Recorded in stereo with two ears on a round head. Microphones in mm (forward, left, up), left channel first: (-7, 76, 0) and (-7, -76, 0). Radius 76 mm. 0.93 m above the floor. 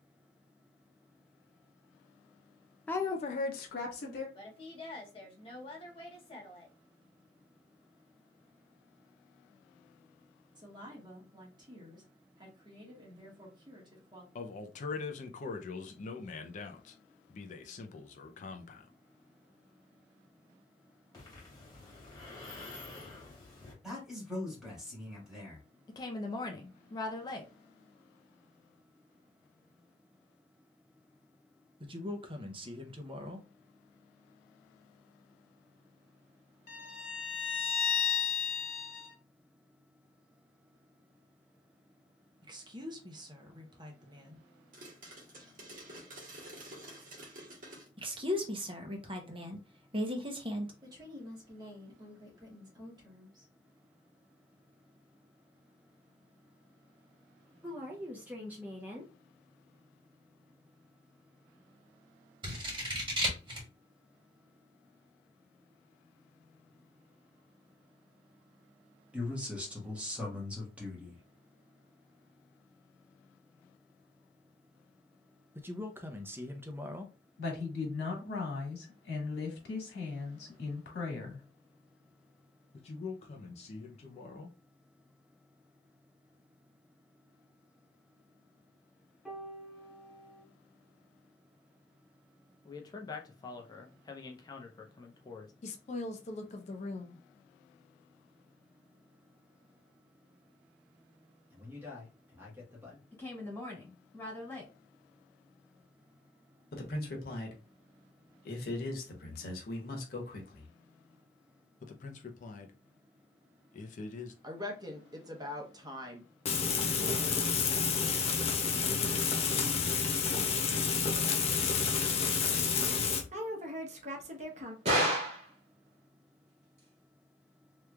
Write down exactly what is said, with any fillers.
I overheard scraps of their... But if he does, there's no other way to settle it. Saliva, like tears, had creative and therefore curative qualities. Of alternatives and cordials, no man doubts, be they simples or compound. That is Rosebreast singing up there. It came in the morning, rather late. But you will come and see him tomorrow? Excuse me, sir, replied the man. Excuse me, sir, replied the man, raising his hand. The treaty must be made on Great Britain's own terms. Who are you, strange maiden? Irresistible summons of duty. But you will come and see him tomorrow? But he did not rise and lift his hands in prayer. But you will come and see him tomorrow? We had turned back to follow her, having encountered her coming towards us. He spoils the look of the room. And when you die, and I get the button. It came in the morning, rather late. But the prince replied, if it is the princess, we must go quickly. But the prince replied, if it is... I reckon it's about time. I overheard scraps of their com...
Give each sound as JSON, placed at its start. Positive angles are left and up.
{"t": 2.9, "sound": "a woman speaking", "side_deg": 10, "distance_m": 0.5}
{"t": 4.3, "sound": "a woman speaking", "side_deg": 30, "distance_m": 1.2}
{"t": 10.6, "sound": "a woman speaking", "side_deg": -25, "distance_m": 1.6}
{"t": 14.3, "sound": "a man speaking", "side_deg": 45, "distance_m": 0.6}
{"t": 21.1, "sound": "breathing", "side_deg": 20, "distance_m": 2.0}
{"t": 23.8, "sound": "a man speaking", "side_deg": 0, "distance_m": 2.0}
{"t": 25.9, "sound": "a woman speaking", "side_deg": 25, "distance_m": 0.6}
{"t": 31.8, "sound": "a man speaking", "side_deg": -30, "distance_m": 0.7}
{"t": 36.7, "sound": "a violin", "side_deg": 50, "distance_m": 0.6}
{"t": 42.4, "sound": "a woman speaking", "side_deg": -25, "distance_m": 0.7}
{"t": 44.7, "sound": "a pop", "side_deg": -50, "distance_m": 1.4}
{"t": 48.0, "sound": "a woman speaking", "side_deg": -30, "distance_m": 0.8}
{"t": 50.8, "sound": "a woman speaking", "side_deg": -25, "distance_m": 1.8}
{"t": 57.6, "sound": "a woman speaking", "side_deg": -10, "distance_m": 0.8}
{"t": 62.4, "sound": "scissors", "side_deg": -30, "distance_m": 1.9}
{"t": 69.1, "sound": "a man speaking", "side_deg": -5, "distance_m": 1.4}
{"t": 75.5, "sound": "a man speaking", "side_deg": -15, "distance_m": 0.5}
{"t": 77.4, "sound": "a woman speaking", "side_deg": 70, "distance_m": 1.7}
{"t": 82.7, "sound": "a man speaking", "side_deg": 40, "distance_m": 0.6}
{"t": 89.2, "sound": "a piano", "side_deg": 0, "distance_m": 1.1}
{"t": 92.7, "sound": "a man speaking", "side_deg": 25, "distance_m": 0.6}
{"t": 95.6, "sound": "a woman speaking", "side_deg": 40, "distance_m": 0.7}
{"t": 101.5, "sound": "a man speaking", "side_deg": -10, "distance_m": 1.4}
{"t": 103.1, "sound": "a woman speaking", "side_deg": 15, "distance_m": 2.5}
{"t": 106.7, "sound": "a man speaking", "side_deg": 60, "distance_m": 1.2}
{"t": 111.8, "sound": "a man speaking", "side_deg": 45, "distance_m": 0.7}
{"t": 114.4, "sound": "a woman speaking", "side_deg": -25, "distance_m": 0.8}
{"t": 116.5, "sound": "frying", "side_deg": 35, "distance_m": 0.7}
{"t": 123.3, "sound": "a woman speaking", "side_deg": -40, "distance_m": 0.8}
{"t": 124.8, "sound": "a gunshot", "side_deg": -40, "distance_m": 1.9}